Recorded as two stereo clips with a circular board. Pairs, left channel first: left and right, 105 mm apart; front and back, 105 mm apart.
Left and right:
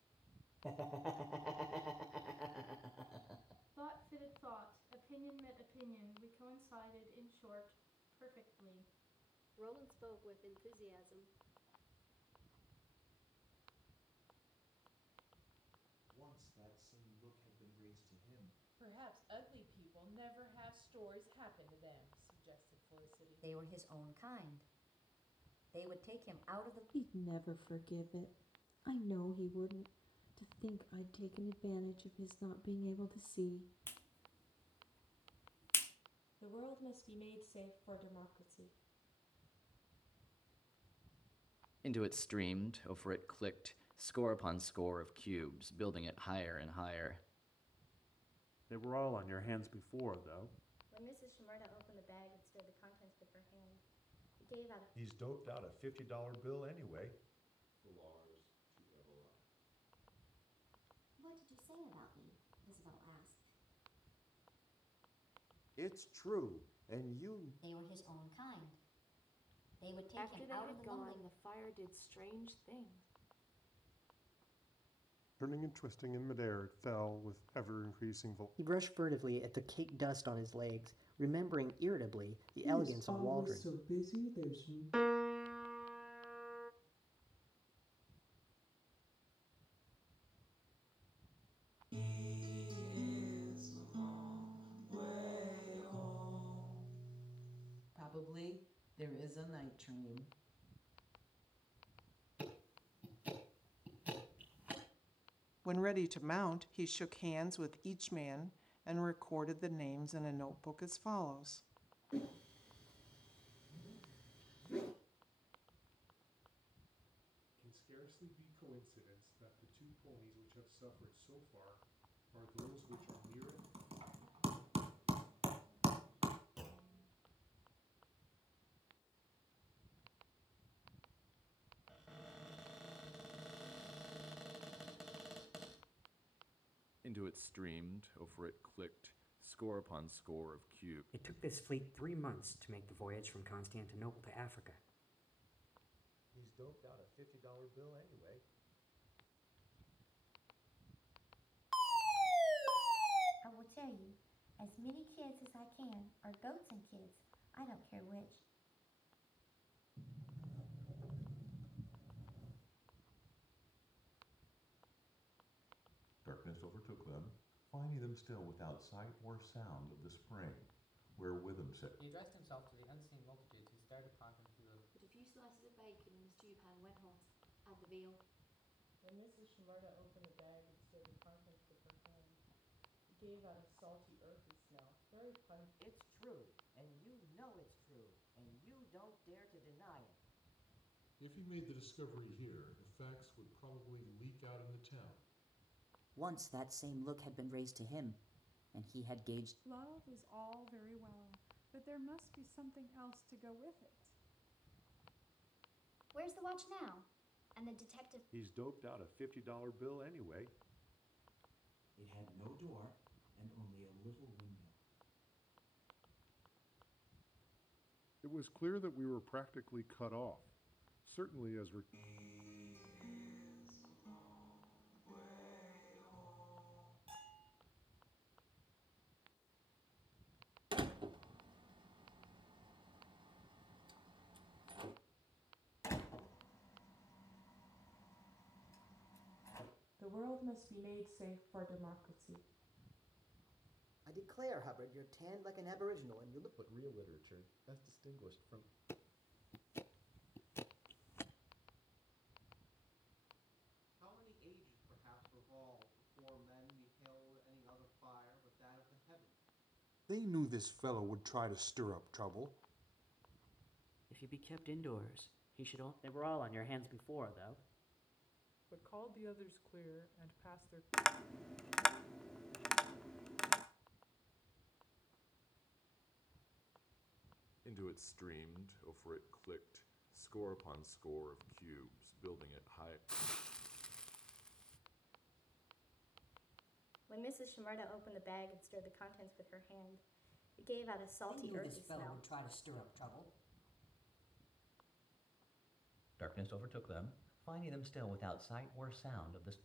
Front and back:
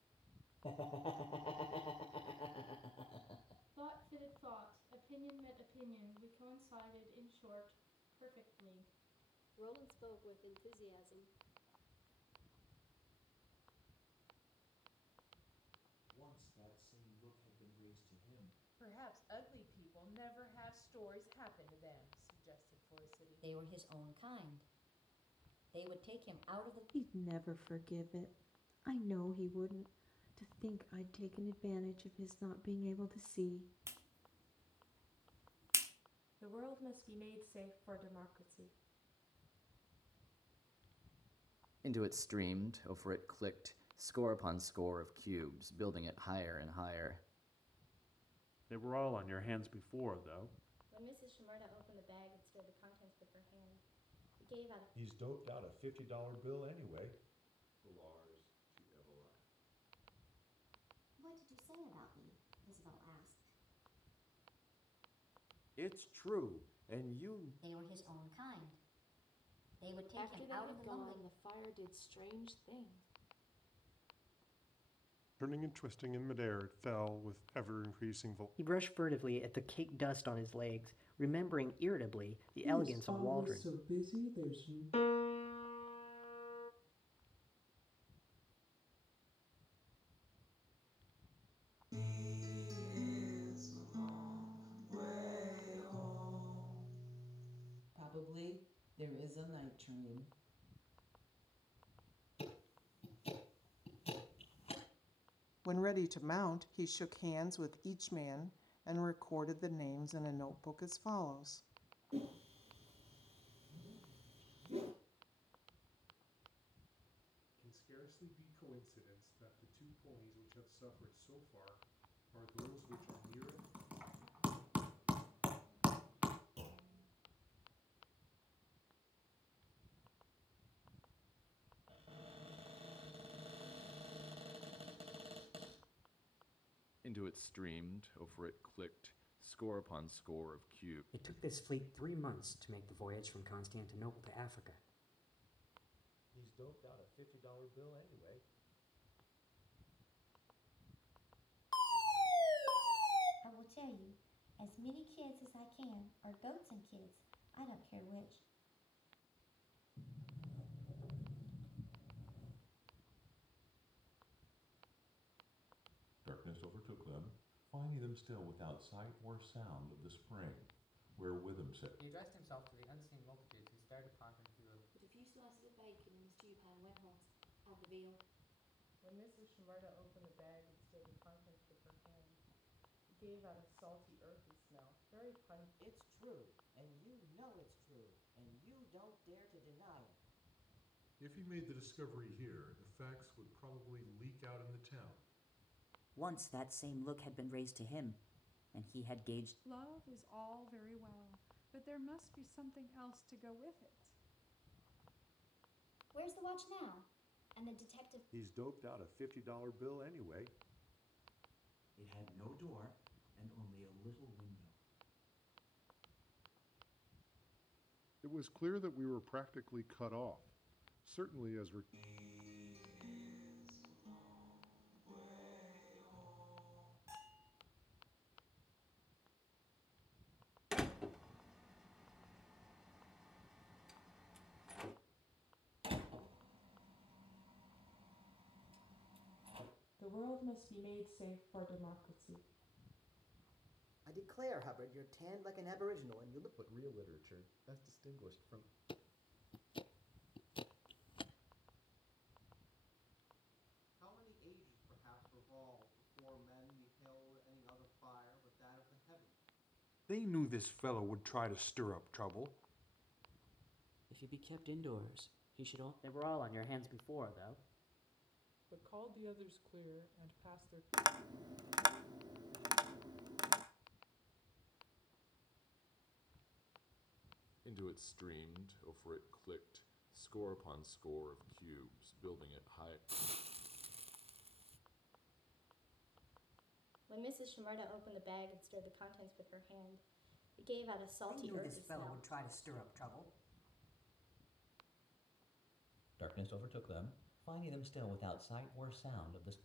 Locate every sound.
0.6 s laughter: 5° right, 2.5 m
3.8 s a woman speaking: 160° right, 5.5 m
9.6 s a woman speaking: 15° right, 1.8 m
16.1 s a man speaking: 35° right, 8 m
18.8 s a woman speaking: 55° right, 3.5 m
23.4 s a woman speaking: 150° right, 2.5 m
26.9 s a woman speaking: 80° left, 1.1 m
33.9 s a clap: 140° left, 1.1 m
36.4 s a woman speaking: 105° left, 3.5 m
41.8 s a man speaking: 170° left, 0.8 m
48.7 s a man speaking: 70° left, 1.2 m
50.9 s a woman speaking: 150° left, 2 m
55.0 s a man speaking: 175° left, 3 m
57.8 s a man speaking: 100° right, 7.5 m
61.2 s a woman speaking: 125° right, 5.5 m
65.8 s a man speaking: 55° left, 1.3 m
67.6 s a woman speaking: 135° left, 4.5 m
70.2 s a woman speaking: 20° left, 1.9 m
75.4 s a man speaking: 85° left, 0.8 m
78.6 s a man speaking: 70° right, 1.0 m
82.6 s a woman speaking: 145° left, 4.5 m
84.9 s a piano: 5° right, 0.9 m
91.9 s a guitar: 125° right, 3.5 m
98.0 s a woman speaking: 175° right, 5 m
102.4 s ticking: 15° right, 4.5 m
105.7 s a woman speaking: 10° left, 0.8 m
112.1 s a whoosh: 170° left, 4 m
117.6 s a man speaking: 55° right, 7 m
122.6 s typing on a keyboard: 105° right, 3.5 m
126.6 s a clunk: 175° right, 3 m
131.9 s a cupboard door: 175° right, 4 m
137.0 s a man speaking: 55° right, 0.6 m
141.1 s a man speaking: 30° left, 1.7 m
146.3 s a man speaking: 40° right, 2.5 m
151.7 s a fire alarm: 5° right, 2.5 m
153.4 s a woman speaking: 15° left, 4 m
160.0 s a sliding door: 30° right, 2.5 m
166.2 s a man speaking: 145° left, 3.5 m
172.0 s a man speaking: 50° left, 3.5 m
174.9 s a woman speaking: 170° right, 7 m
179.0 s a woman speaking: 110° right, 2.5 m
185.8 s a man speaking: 165° left, 4 m
191.2 s a man speaking: 115° left, 5 m
196.2 s a man speaking: 55° right, 1.2 m
199.7 s a woman speaking: 100° right, 1.2 m
206.1 s a woman speaking: 5° right, 3 m
208.3 s a man speaking: 150° right, 1.2 m
212.0 s a man speaking: 85° right, 8 m
218.2 s a man speaking: 125° left, 0.6 m
221.9 s a guitar: 160° left, 5 m
227.1 s a bell: 115° right, 7 m
230.7 s a door slam: 95° right, 1.2 m
235.8 s a door slam: 150° left, 2 m
240.0 s a woman speaking: 30° right, 3 m
244.1 s a man speaking: 135° right, 2 m
246.6 s a man speaking: 130° right, 2.0 m
248.9 s ticking: 25° left, 0.5 m
254.0 s a man speaking: 50° right, 6.5 m
260.1 s a man speaking: 70° right, 1.0 m
264.1 s a man speaking: 160° left, 1.3 m
266.0 s a man speaking: 30° left, 1.3 m
268.7 s a woman speaking: 160° left, 1.7 m
270.9 s tapping: 170° left, 0.7 m
277.6 s a man speaking: 35° left, 1.2 m
283.1 s a hiss: 175° left, 0.5 m
287.1 s a woman speaking: 155° left, 2 m
291.3 s a man speaking: 65° left, 3.5 m
296.2 s a man speaking: 10° left, 2.5 m